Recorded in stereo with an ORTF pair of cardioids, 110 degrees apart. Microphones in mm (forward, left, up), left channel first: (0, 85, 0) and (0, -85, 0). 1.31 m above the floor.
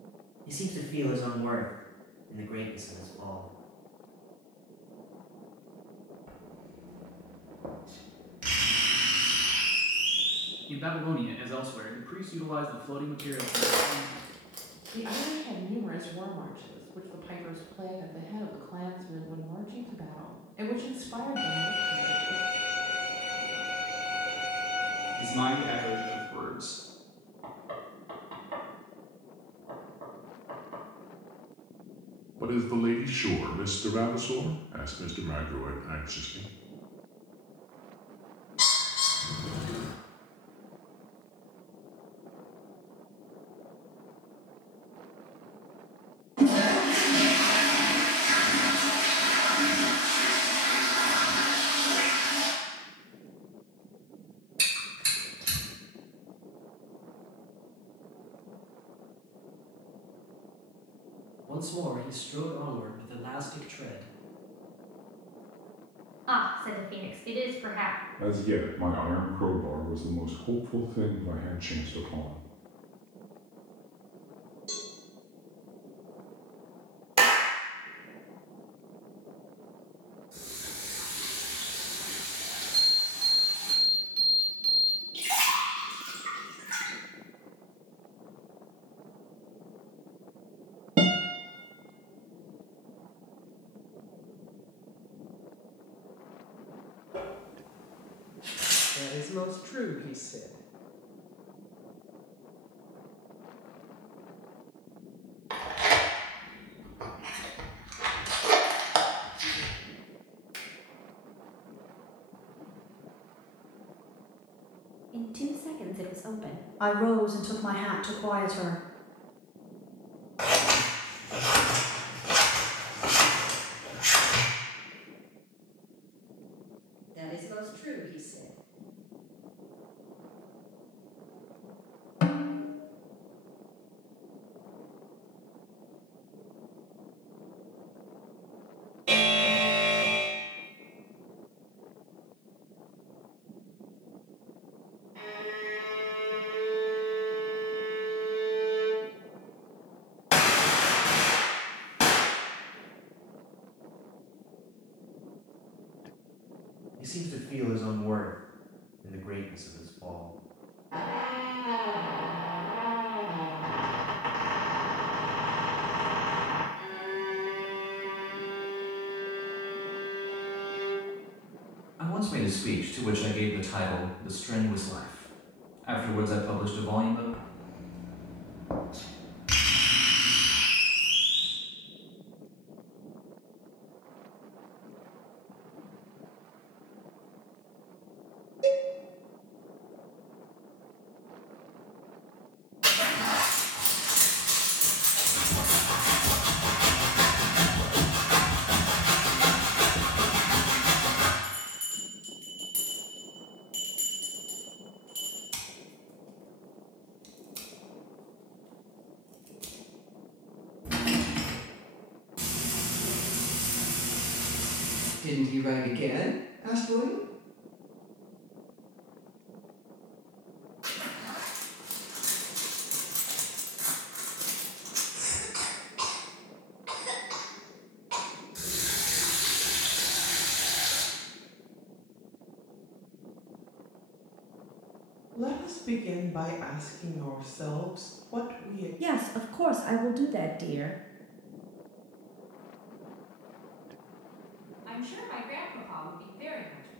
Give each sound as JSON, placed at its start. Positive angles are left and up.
{"t": 0.5, "sound": "a man speaking", "azimuth_deg": -70, "distance_m": 1.6}
{"t": 6.3, "sound": "writing", "azimuth_deg": -55, "distance_m": 0.8}
{"t": 10.7, "sound": "a man speaking", "azimuth_deg": -5, "distance_m": 0.6}
{"t": 13.2, "sound": "a crack", "azimuth_deg": -50, "distance_m": 0.7}
{"t": 14.9, "sound": "a woman speaking", "azimuth_deg": -15, "distance_m": 0.9}
{"t": 21.4, "sound": "a violin", "azimuth_deg": 15, "distance_m": 0.8}
{"t": 25.2, "sound": "a man speaking", "azimuth_deg": -60, "distance_m": 1.1}
{"t": 27.4, "sound": "knocking", "azimuth_deg": -60, "distance_m": 1.3}
{"t": 32.4, "sound": "a man speaking", "azimuth_deg": -20, "distance_m": 0.7}
{"t": 38.6, "sound": "a bird", "azimuth_deg": 65, "distance_m": 0.5}
{"t": 46.4, "sound": "a toilet flushing", "azimuth_deg": -65, "distance_m": 1.5}
{"t": 54.6, "sound": "chewing", "azimuth_deg": -70, "distance_m": 1.2}
{"t": 61.5, "sound": "a man speaking", "azimuth_deg": -60, "distance_m": 1.0}
{"t": 66.3, "sound": "a woman speaking", "azimuth_deg": -70, "distance_m": 1.1}
{"t": 68.2, "sound": "a man speaking", "azimuth_deg": -65, "distance_m": 0.7}
{"t": 74.7, "sound": "a cowbell", "azimuth_deg": -70, "distance_m": 1.3}
{"t": 77.2, "sound": "a clap", "azimuth_deg": -40, "distance_m": 0.6}
{"t": 80.3, "sound": "a running tap", "azimuth_deg": -70, "distance_m": 1.4}
{"t": 82.7, "sound": "an alarm", "azimuth_deg": -50, "distance_m": 0.9}
{"t": 85.1, "sound": "a splash", "azimuth_deg": -65, "distance_m": 1.4}
{"t": 91.0, "sound": "a guitar", "azimuth_deg": -55, "distance_m": 1.1}
{"t": 97.1, "sound": "crumpling", "azimuth_deg": -70, "distance_m": 1.5}
{"t": 98.9, "sound": "a woman speaking", "azimuth_deg": 15, "distance_m": 0.6}
{"t": 105.5, "sound": "tearing paper", "azimuth_deg": -65, "distance_m": 0.6}
{"t": 110.5, "sound": "a finger snap", "azimuth_deg": -70, "distance_m": 1.2}
{"t": 115.1, "sound": "a woman speaking", "azimuth_deg": -5, "distance_m": 0.7}
{"t": 116.8, "sound": "a woman speaking", "azimuth_deg": 5, "distance_m": 0.9}
{"t": 120.4, "sound": "scissors", "azimuth_deg": 5, "distance_m": 1.0}
{"t": 127.1, "sound": "a woman speaking", "azimuth_deg": -70, "distance_m": 1.4}
{"t": 132.2, "sound": "a snare drum", "azimuth_deg": 60, "distance_m": 0.5}
{"t": 139.1, "sound": "a buzzer", "azimuth_deg": -45, "distance_m": 0.7}
{"t": 145.2, "sound": "a violin", "azimuth_deg": -60, "distance_m": 1.1}
{"t": 150.3, "sound": "a gunshot", "azimuth_deg": 45, "distance_m": 0.7}
{"t": 157.0, "sound": "a man speaking", "azimuth_deg": 0, "distance_m": 1.0}
{"t": 160.9, "sound": "a squeak", "azimuth_deg": -65, "distance_m": 1.4}
{"t": 166.8, "sound": "a violin", "azimuth_deg": -55, "distance_m": 1.0}
{"t": 172.0, "sound": "a man speaking", "azimuth_deg": 10, "distance_m": 0.8}
{"t": 177.3, "sound": "writing", "azimuth_deg": 10, "distance_m": 1.0}
{"t": 188.6, "sound": "a cowbell", "azimuth_deg": -20, "distance_m": 0.8}
{"t": 192.8, "sound": "a zipper", "azimuth_deg": -60, "distance_m": 1.3}
{"t": 195.3, "sound": "sawing", "azimuth_deg": -70, "distance_m": 1.4}
{"t": 201.4, "sound": "a bell", "azimuth_deg": -60, "distance_m": 1.4}
{"t": 205.5, "sound": "scissors", "azimuth_deg": -35, "distance_m": 0.5}
{"t": 210.8, "sound": "a rattle", "azimuth_deg": -10, "distance_m": 0.6}
{"t": 212.4, "sound": "frying", "azimuth_deg": -35, "distance_m": 0.8}
{"t": 215.2, "sound": "a woman speaking", "azimuth_deg": -50, "distance_m": 0.9}
{"t": 220.8, "sound": "a zipper", "azimuth_deg": -20, "distance_m": 0.5}
{"t": 225.1, "sound": "a cough", "azimuth_deg": -65, "distance_m": 1.3}
{"t": 228.6, "sound": "a running tap", "azimuth_deg": 0, "distance_m": 0.8}
{"t": 235.3, "sound": "a woman speaking", "azimuth_deg": 10, "distance_m": 0.9}
{"t": 239.0, "sound": "a woman speaking", "azimuth_deg": -50, "distance_m": 0.5}
{"t": 244.8, "sound": "a woman speaking", "azimuth_deg": -65, "distance_m": 1.5}